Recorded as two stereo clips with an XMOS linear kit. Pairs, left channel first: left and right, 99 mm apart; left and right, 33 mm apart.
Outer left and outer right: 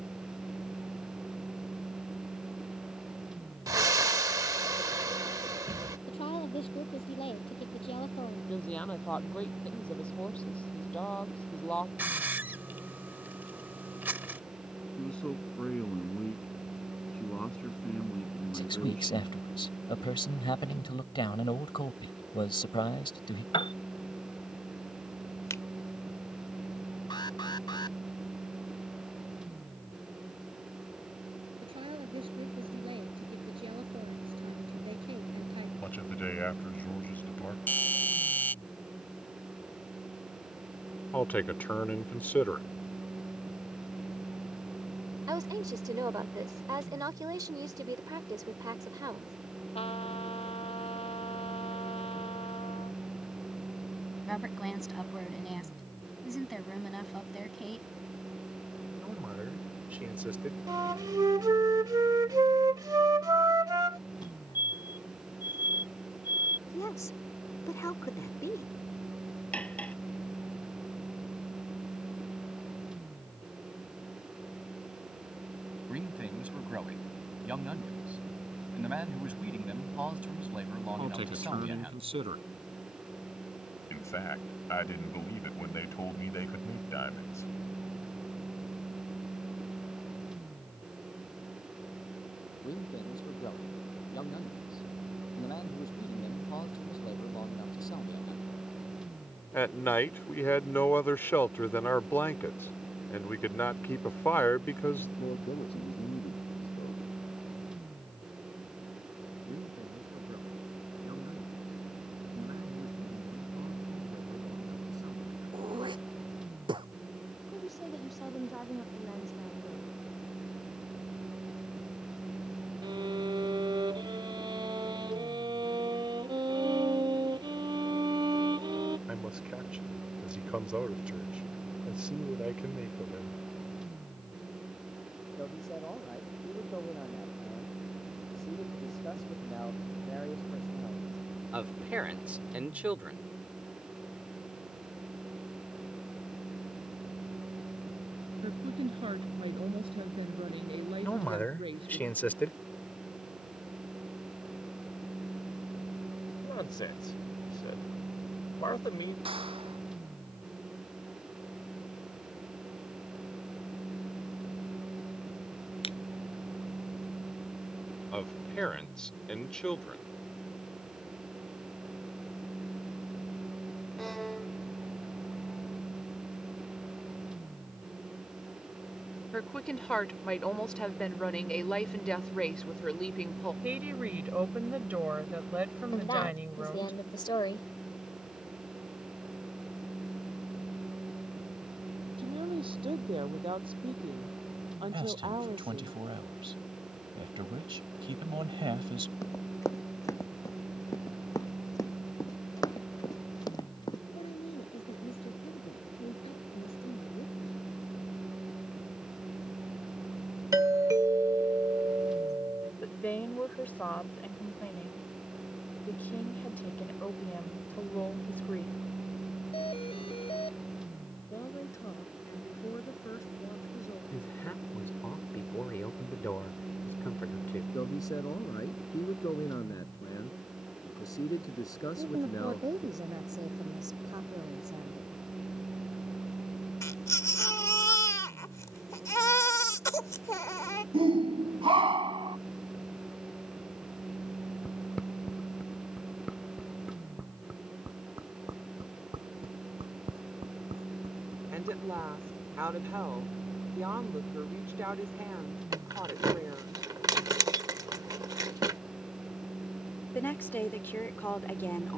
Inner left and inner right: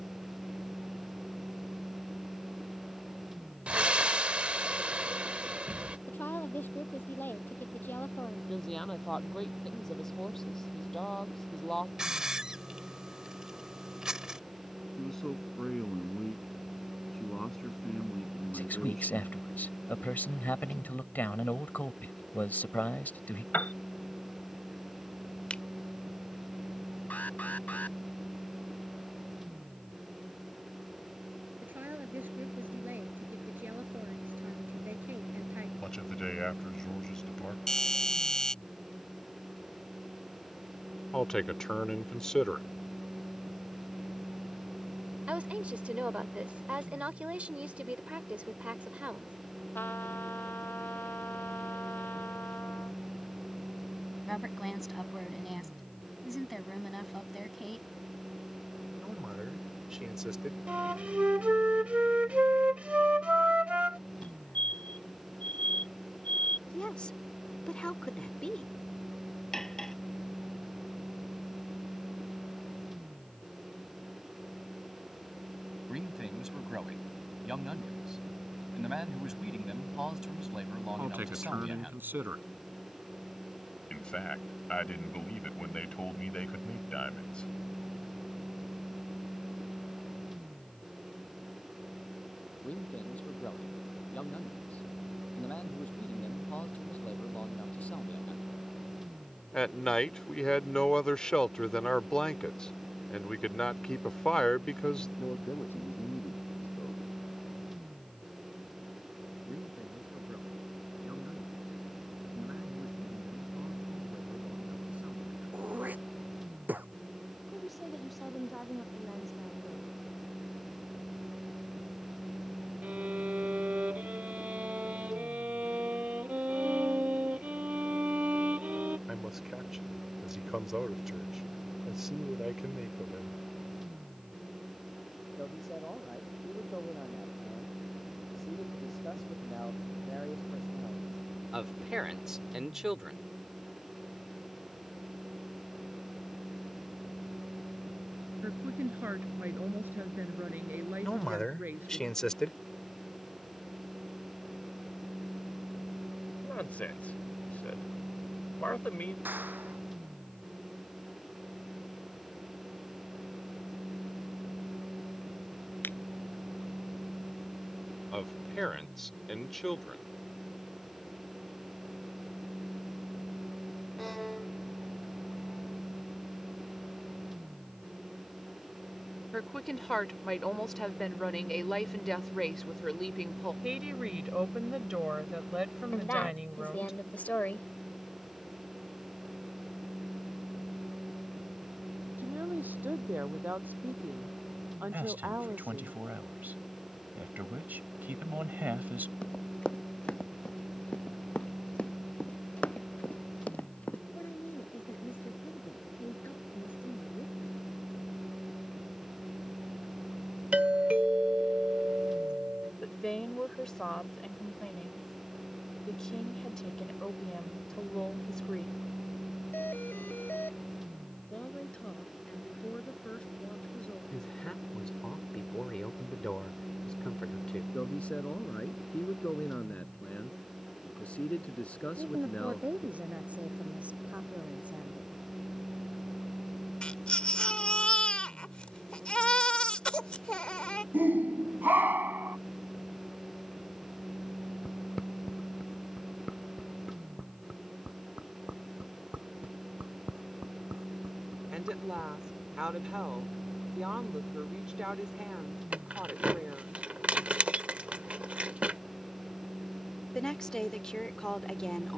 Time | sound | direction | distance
3.7 | breathing | 35° right (ahead or behind) | ?
6.1 | a woman speaking | 65° left (ahead or behind) | ?
8.5 | a woman speaking | 10° left (ahead or behind) | ?
12.0 | a hiss | 20° right (ahead or behind) | ?
15.0 | a man speaking | 10° left (ahead or behind) | ?
18.5 | a man speaking | 55° left (ahead or behind) | ?
23.5 | a piano | 60° left (ahead or behind) | ?
25.5 | a finger snap | 30° left (ahead or behind) | ?
27.1 | an alarm | 50° left (ahead or behind) | ?
31.6 | a woman speaking | 65° right (ahead or behind) | ?
35.8 | a man speaking | 15° left (ahead or behind) | ?
37.7 | a doorbell | 20° left (ahead or behind) | ?
41.1 | a man speaking | 20° left (ahead or behind) | ?
45.3 | a woman speaking | 40° right (ahead or behind) | ?
49.8 | a trumpet | 85° left | ?
54.3 | a woman speaking | centre (ahead or behind) | ?
59.0 | a man speaking | 15° right (ahead or behind) | ?
60.7 | a flute | 40° right (ahead or behind) | ?
64.2 | a fire alarm | 45° left (ahead or behind) | ?
66.7 | a woman speaking | 30° left (ahead or behind) | ?
69.5 | cutlery clinking | 10° left (ahead or behind) | ?
75.9 | a man speaking | 15° right (ahead or behind) | ?
81.0 | a man speaking | 75° right (ahead or behind) | ?
83.9 | a man speaking | 30° left (ahead or behind) | ?
92.6 | a man speaking | 40° left (ahead or behind) | ?
99.5 | a man speaking | 25° left (ahead or behind) | ?
105.2 | a man speaking | 75° left (ahead or behind) | ?
109.5 | a man speaking | 40° right (ahead or behind) | ?
115.5 | throat clearing | 55° right (ahead or behind) | ?
117.5 | a woman speaking | centre (ahead or behind) | ?
122.8 | a violin | 50° right (ahead or behind) | ?
129.1 | a man speaking | 10° right (ahead or behind) | ?
135.4 | a man speaking | 5° left (ahead or behind) | ?
141.5 | a man speaking | 15° right (ahead or behind) | ?
148.4 | a woman speaking | 65° right (ahead or behind) | ?
151.0 | a man speaking | 15° left (ahead or behind) | ?
156.4 | a man speaking | 50° left (ahead or behind) | ?
159.2 | a clap | 65° right (ahead or behind) | ?
165.8 | a finger snap | 75° left (ahead or behind) | ?
168.1 | a man speaking | 10° left (ahead or behind) | ?
174.0 | a violin | centre (ahead or behind) | ?
179.3 | a woman speaking | 10° left (ahead or behind) | ?
183.6 | a woman speaking | 15° right (ahead or behind) | ?
185.9 | a woman speaking | 50° left (ahead or behind) | ?
192.2 | a woman speaking | 65° right (ahead or behind) | ?
194.9 | a man speaking | 60° right (ahead or behind) | ?
199.2 | running footsteps | 30° left (ahead or behind) | ?
204.1 | a woman speaking | 75° left (ahead or behind) | ?
210.5 | a doorbell | 35° right (ahead or behind) | ?
212.8 | a woman speaking | 15° left (ahead or behind) | ?
219.5 | a doorbell | 65° left (ahead or behind) | ?
221.3 | a woman speaking | 30° left (ahead or behind) | ?
224.1 | a man speaking | 25° left (ahead or behind) | ?
227.7 | a man speaking | 40° left (ahead or behind) | ?
232.0 | a woman speaking | 40° right (ahead or behind) | ?
236.8 | a baby crying | 30° left (ahead or behind) | ?
240.9 | a shout | 65° right (ahead or behind) | ?
244.7 | footsteps | 10° left (ahead or behind) | ?
251.5 | a woman speaking | 20° right (ahead or behind) | ?
255.7 | keys jangling | 40° right (ahead or behind) | ?
260.1 | a woman speaking | 20° left (ahead or behind) | ?